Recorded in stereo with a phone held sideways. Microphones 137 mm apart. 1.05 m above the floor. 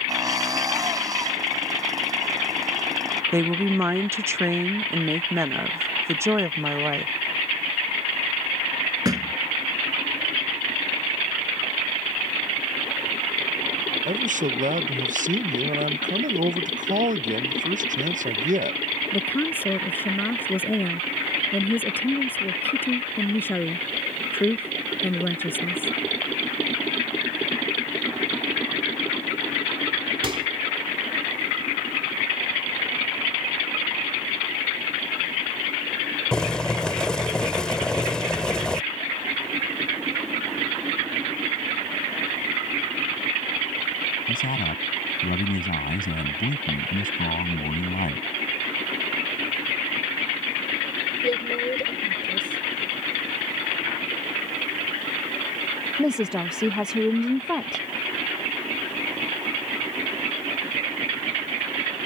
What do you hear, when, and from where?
0.1 s a drill: 25° right (ahead or behind)
3.3 s a woman speaking: 20° right (ahead or behind)
9.1 s a thud: 30° right (ahead or behind)
14.1 s a man speaking: 70° right (ahead or behind)
19.1 s a woman speaking: 15° left (ahead or behind)
30.2 s a microwave: 40° right (ahead or behind)
36.3 s boiling: 5° left (ahead or behind)
44.3 s a man speaking: 90° left
51.2 s a woman speaking: 35° left (ahead or behind)
56.0 s a woman speaking: 5° right (ahead or behind)